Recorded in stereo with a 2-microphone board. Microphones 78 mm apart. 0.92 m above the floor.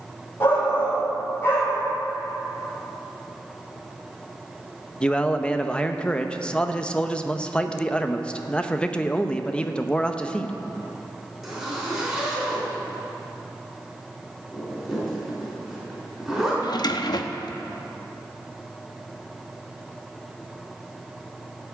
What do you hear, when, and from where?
0.4 s a shout: 30° left (ahead or behind), 4 m
5.0 s a man speaking: 15° left (ahead or behind), 0.7 m
11.4 s a zipper: centre (ahead or behind), 4.5 m
16.6 s a drawer: 60° left (ahead or behind), 0.6 m